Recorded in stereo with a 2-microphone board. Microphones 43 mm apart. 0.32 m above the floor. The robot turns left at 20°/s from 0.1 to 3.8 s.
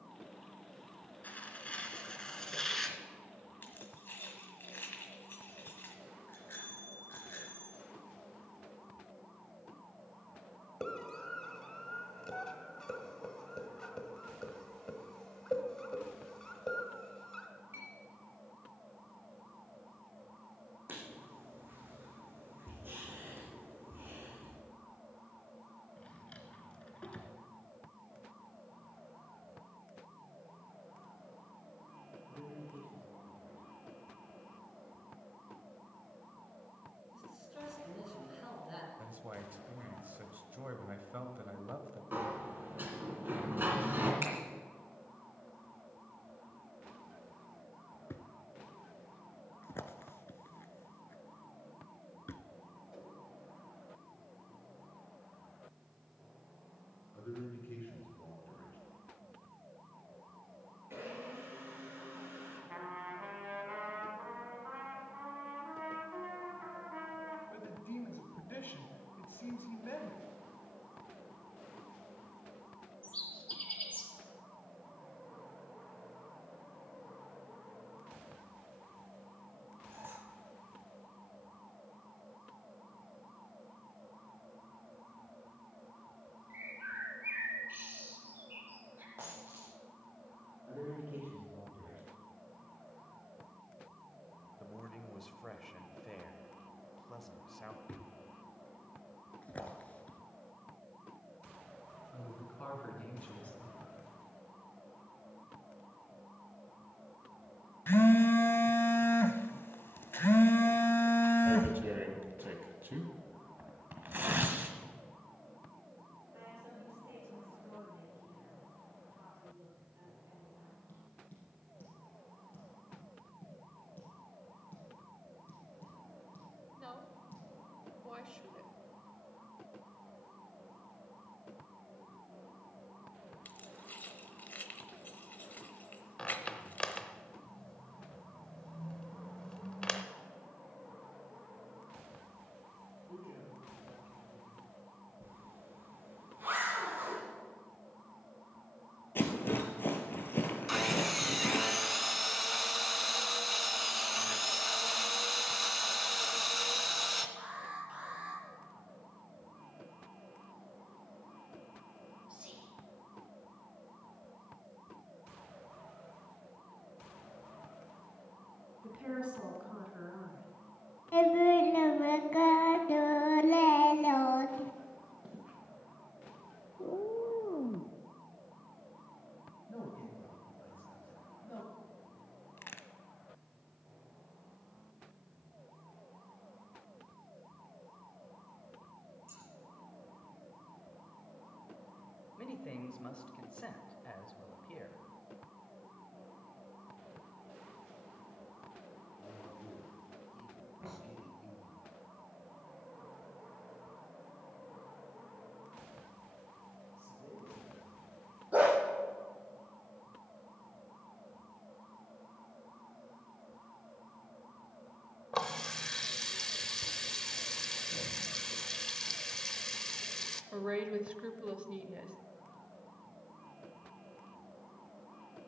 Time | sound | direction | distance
1.2 | tearing paper | 45° left | 1.2 m
3.6 | keys jangling | 60° left (ahead or behind) | 1.7 m
6.3 | a bicycle bell | 55° left (ahead or behind) | 3.5 m
10.8 | a scream | 15° left (ahead or behind) | 1.9 m
17.7 | a clink | 65° right (ahead or behind) | 5.5 m
20.9 | writing | 60° right (ahead or behind) | 5 m
26.0 | a drawer | 25° left (ahead or behind) | 1.5 m
32.3 | a man speaking | 55° right (ahead or behind) | 6.5 m
37.1 | a man speaking | 15° right (ahead or behind) | 4 m
39.0 | a man speaking | 45° right (ahead or behind) | 1.2 m
42.1 | a sliding door | 50° right (ahead or behind) | 2 m
44.2 | a finger snap | 70° right (ahead or behind) | 2 m
48.1 | a thud | 80° left | 0.6 m
52.9 | a whoosh | 10° right (ahead or behind) | 2 m
57.1 | a man speaking | 50° left (ahead or behind) | 4.5 m
60.9 | a blender | 75° right (ahead or behind) | 7 m
62.7 | a trumpet | 35° right (ahead or behind) | 3 m
67.5 | a man speaking | 55° left (ahead or behind) | 1.5 m
73.0 | a bird | 30° left (ahead or behind) | 2 m
79.9 | a squeak | 60° right (ahead or behind) | 4.5 m
86.5 | a bird | 55° right (ahead or behind) | 1.8 m
89.2 | a dropped coin | 80° right | 4 m
90.7 | a man speaking | 45° right (ahead or behind) | 7 m
94.6 | a man speaking | 10° left (ahead or behind) | 1.0 m
97.9 | a thud | 30° left (ahead or behind) | 1.3 m
102.1 | a woman speaking | 30° left (ahead or behind) | 4 m
107.9 | a phone buzzing | 70° left (ahead or behind) | 0.7 m
111.5 | tearing paper | 50° right (ahead or behind) | 1.4 m
116.3 | a woman speaking | 70° right (ahead or behind) | 6 m
120.9 | tapping | 50° left (ahead or behind) | 4.5 m
126.8 | a woman speaking | 15° right (ahead or behind) | 1.0 m
133.4 | keys jangling | 50° left (ahead or behind) | 0.7 m
136.2 | a squeak | 25° left (ahead or behind) | 0.7 m
143.1 | a man speaking | 80° right | 7 m
145.2 | a zipper | 55° right (ahead or behind) | 3.5 m
149.2 | a rattle | 60° left (ahead or behind) | 1.4 m
150.7 | sawing | centre (ahead or behind) | 0.9 m
157.4 | an alarm | 30° right (ahead or behind) | 4 m
162.3 | whispering | 30° right (ahead or behind) | 3.5 m
168.8 | a woman speaking | 35° right (ahead or behind) | 3 m
171.1 | singing | 55° left (ahead or behind) | 0.7 m
175.2 | footsteps | 25° right (ahead or behind) | 2.5 m
176.8 | a cat meowing | 70° left (ahead or behind) | 0.7 m
179.7 | a man speaking | 50° left (ahead or behind) | 2 m
182.6 | a crack | 60° left (ahead or behind) | 0.5 m
189.3 | scissors | 80° right | 7 m
192.4 | a man speaking | 30° left (ahead or behind) | 1.2 m
199.2 | a man speaking | 5° right (ahead or behind) | 3 m
200.8 | knocking | 60° right (ahead or behind) | 3.5 m
207.0 | a man speaking | 70° right (ahead or behind) | 6.5 m
208.5 | a dog barking | 40° right (ahead or behind) | 4 m
215.3 | a running tap | 15° left (ahead or behind) | 0.5 m
220.5 | a woman speaking | 30° right (ahead or behind) | 1.0 m